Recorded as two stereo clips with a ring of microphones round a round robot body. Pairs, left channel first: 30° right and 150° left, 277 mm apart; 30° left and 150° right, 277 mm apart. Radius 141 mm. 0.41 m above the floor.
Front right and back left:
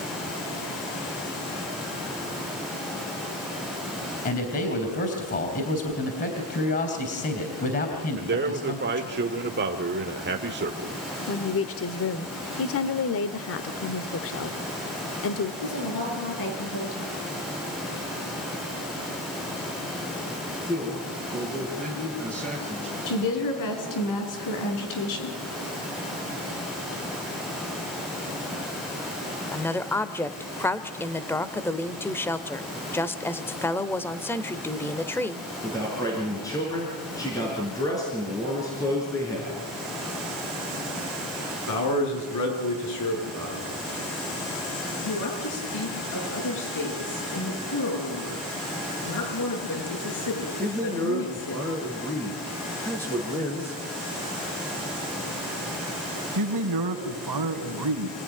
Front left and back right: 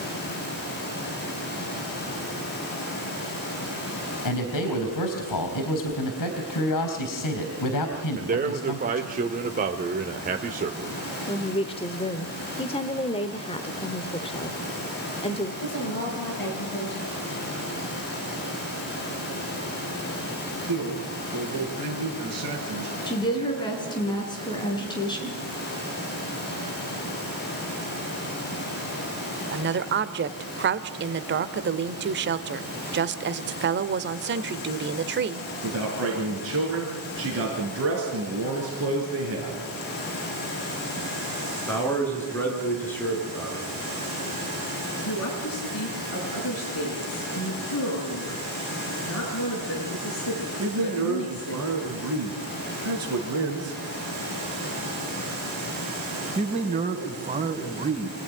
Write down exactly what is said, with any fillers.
And if they were the first to fall, it was with an effective curiosity sated, without hint. And there with her five children about her in a happy circle. When he reached his room, he tenderly laid the hat upon his bookshelf, and to She did her best to mask her agitation. Another object crouched in the dark of the lean-to shelter, just as its fellow was on sentry duty in the tree. Without frightening the children, she got them dressed in the warmest clothes they had. Ours is dreadfully disturbed about it. You want to speak of other states in the plural number. Not one of them is a city. Even yours is fine with me. That's what wins. Give me nerve and fire and breathe.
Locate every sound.
4.2 s a man speaking: 25° left, 3.5 m
8.2 s a man speaking: 170° left, 1.4 m
11.3 s a woman speaking: 35° right, 1.1 m
15.6 s a woman speaking: 20° right, 9.5 m
20.7 s a man speaking: 115° right, 7 m
23.1 s a woman speaking: 45° right, 5.5 m
29.5 s a woman speaking: 110° right, 1.1 m
35.6 s a man speaking: 110° right, 6 m
41.7 s a man speaking: 55° right, 8 m
45.0 s a woman speaking: 10° right, 7.5 m
50.6 s a man speaking: 110° right, 5.5 m
56.4 s a man speaking: 145° left, 3 m